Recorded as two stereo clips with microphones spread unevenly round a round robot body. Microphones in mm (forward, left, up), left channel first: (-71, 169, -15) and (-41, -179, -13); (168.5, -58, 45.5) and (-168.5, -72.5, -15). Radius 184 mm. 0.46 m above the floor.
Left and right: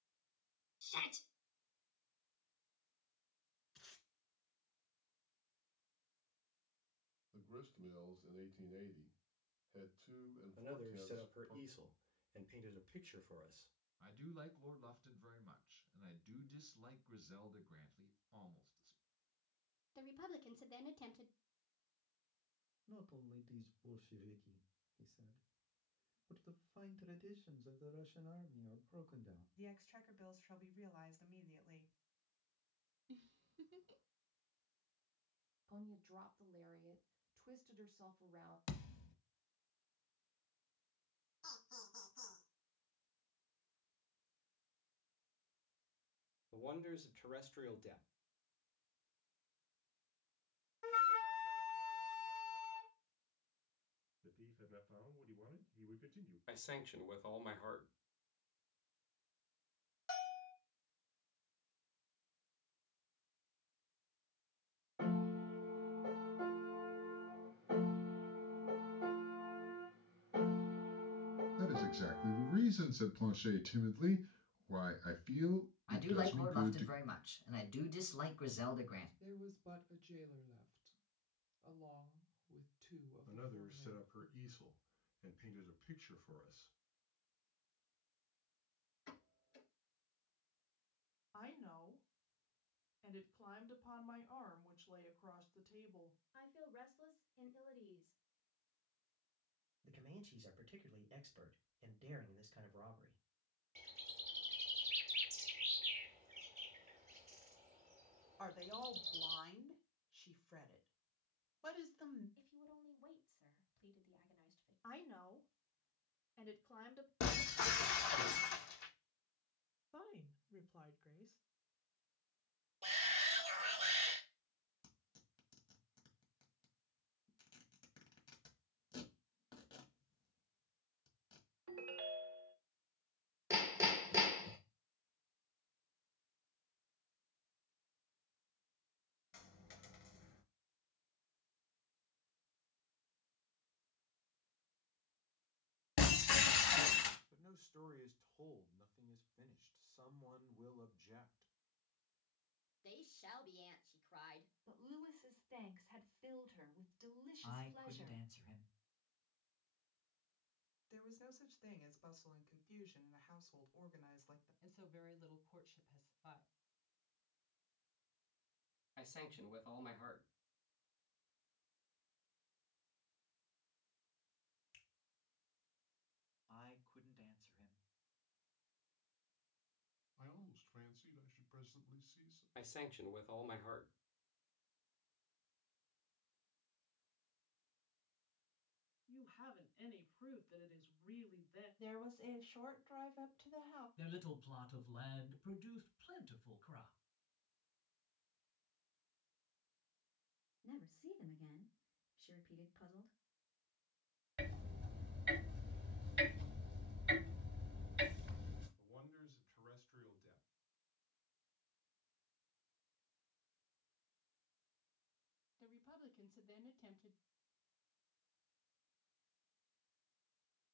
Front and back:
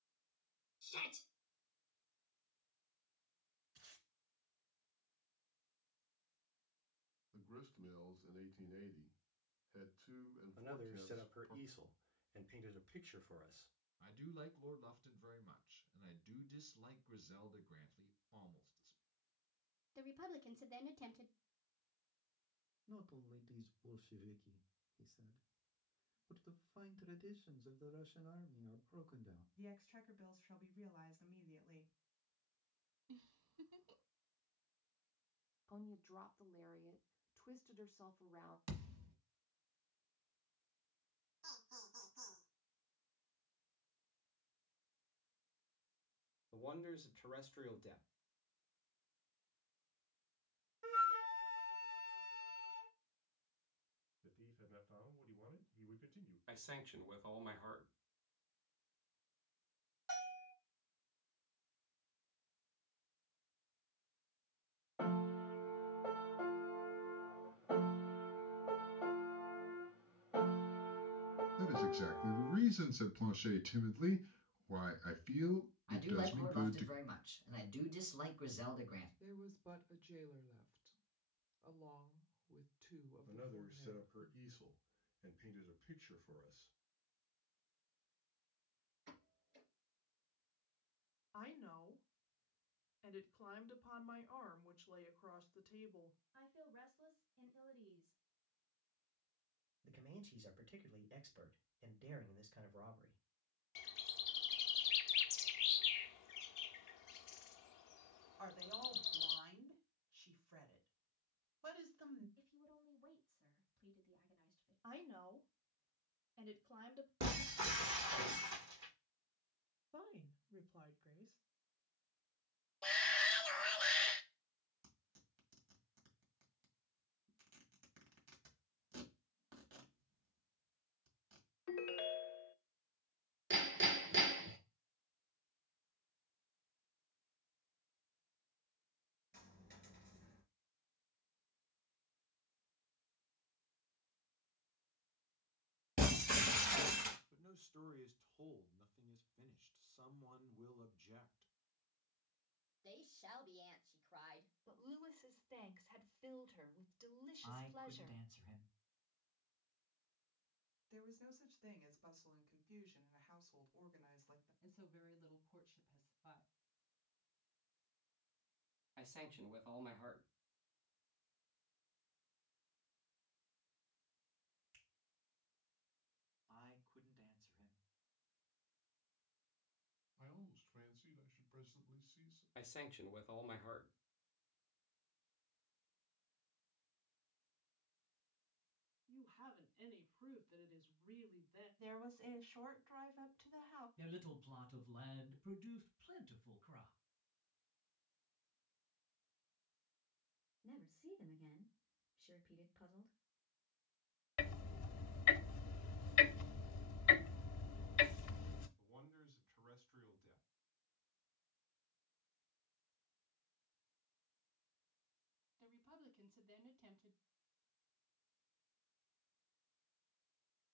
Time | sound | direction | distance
0.8 | a shout | 85° left | 1.4 m
3.8 | tape being pulled | 175° right | 1.9 m
7.3 | a man speaking | 155° right | 2 m
10.6 | a man speaking | 145° right | 1.1 m
14.0 | a man speaking | 125° right | 1.8 m
19.9 | a woman speaking | 155° left | 1.0 m
22.9 | a man speaking | 135° right | 1.1 m
29.6 | a woman speaking | 120° left | 3 m
33.1 | a giggle | 140° right | 0.6 m
35.7 | a woman speaking | 95° right | 0.8 m
38.7 | a thud | 135° left | 1.0 m
41.4 | laughter | 170° left | 3 m
46.5 | a man speaking | 85° left | 1.1 m
50.8 | a flute | 140° left | 1.8 m
54.2 | a man speaking | 135° right | 1.9 m
56.5 | a man speaking | 145° left | 1.3 m
60.1 | a bell | 150° left | 3 m
65.0 | a piano | 110° right | 1.4 m
71.6 | a man speaking | 135° right | 2 m
75.9 | a man speaking | 135° left | 3.5 m
79.2 | a woman speaking | 125° right | 1.3 m
83.3 | a man speaking | 110° left | 2.5 m
89.1 | a pop | 140° left | 3 m
91.3 | a woman speaking | 20° left | 1.1 m
96.3 | a woman speaking | 145° left | 1.4 m
99.8 | a man speaking | 150° right | 2.0 m
103.8 | a bird | 20° right | 0.7 m
108.4 | a woman speaking | 175° right | 2.5 m
112.4 | a woman speaking | 120° left | 3 m
114.8 | a woman speaking | 165° left | 1.1 m
117.2 | breaking glass | 135° left | 2.5 m
119.9 | a woman speaking | straight behind | 0.9 m
122.8 | a shout | 110° right | 0.7 m
124.8 | tearing paper | 170° left | 1.6 m
131.7 | a ringtone | 40° right | 0.6 m
133.5 | hammering | 165° right | 1.3 m
139.3 | a dropped coin | 115° left | 2.5 m
146.0 | breaking glass | 110° left | 3 m
147.3 | a man speaking | 155° right | 1.1 m
152.8 | a woman speaking | 135° left | 1.2 m
154.7 | a woman speaking | 130° right | 1.6 m
157.4 | a man speaking | 155° left | 4 m
160.9 | a woman speaking | 135° left | 2 m
164.6 | a woman speaking | 105° left | 2.0 m
169.0 | a man speaking | 160° left | 3.5 m
174.7 | a finger snap | 150° left | 4 m
176.5 | a man speaking | 165° left | 2.5 m
180.2 | a man speaking | 125° left | 1.9 m
182.6 | a man speaking | 65° left | 0.9 m
189.1 | a woman speaking | 150° left | 4 m
191.8 | a woman speaking | 170° left | 2.5 m
194.0 | a man speaking | 110° left | 3.5 m
200.6 | a woman speaking | 110° left | 1.2 m
204.4 | ticking | 20° right | 0.9 m
208.8 | a man speaking | 160° left | 4 m
215.6 | a woman speaking | 170° left | 2.5 m